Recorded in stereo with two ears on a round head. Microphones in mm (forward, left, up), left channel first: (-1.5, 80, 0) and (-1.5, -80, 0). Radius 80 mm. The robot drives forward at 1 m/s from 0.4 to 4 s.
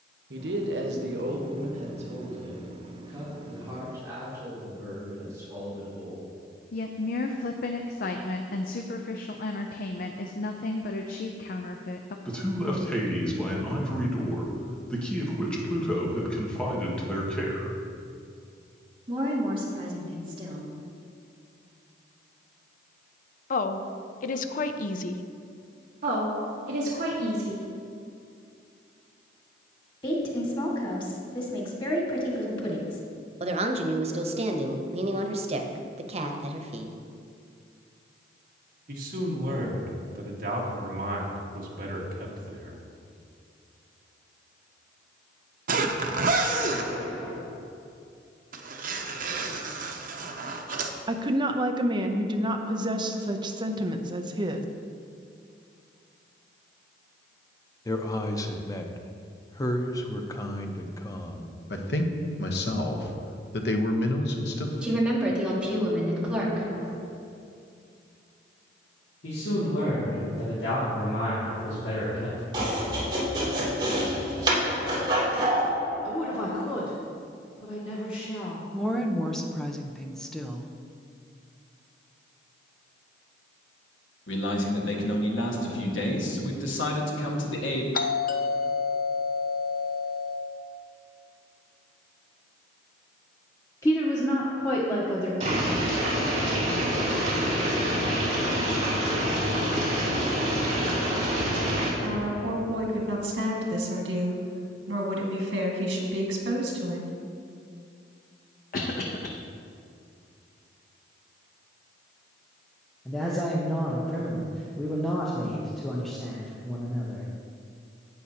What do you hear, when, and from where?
0.3 s a man speaking: 70° right (ahead or behind), 1.2 m; by 6.3 s 20° right (ahead or behind), 3.5 m
6.7 s a woman speaking: 55° left (ahead or behind), 0.5 m
12.2 s a man speaking: 5° left (ahead or behind), 1.6 m
19.1 s a woman speaking: 30° right (ahead or behind), 2.0 m
23.5 s a woman speaking: 50° left (ahead or behind), 0.6 m
26.0 s a woman speaking: 50° right (ahead or behind), 1.4 m
30.0 s a woman speaking: 25° left (ahead or behind), 1.8 m
33.4 s a woman speaking: 40° right (ahead or behind), 0.9 m
38.9 s a man speaking: 55° right (ahead or behind), 1.8 m
45.7 s a zipper: 55° right (ahead or behind), 0.8 m
51.1 s a woman speaking: 25° right (ahead or behind), 0.7 m
57.9 s a man speaking: 20° left (ahead or behind), 0.7 m
61.7 s a man speaking: 70° left (ahead or behind), 1.1 m
64.8 s a woman speaking: 5° right (ahead or behind), 2 m
69.2 s a man speaking: 75° left (ahead or behind), 2.5 m
72.5 s chopping: 25° right (ahead or behind), 3 m
76.0 s a woman speaking: 30° left (ahead or behind), 1.2 m
78.7 s a woman speaking: 5° left (ahead or behind), 0.6 m
84.3 s a man speaking: 85° left, 1.6 m
88.0 s a doorbell: 55° left (ahead or behind), 0.8 m
93.8 s a woman speaking: 20° left (ahead or behind), 1.0 m
95.4 s boiling: 40° right (ahead or behind), 3 m
102.0 s a woman speaking: 75° right (ahead or behind), 2.0 m
108.7 s a cough: 50° left (ahead or behind), 0.7 m
113.0 s a man speaking: 5° left (ahead or behind), 0.9 m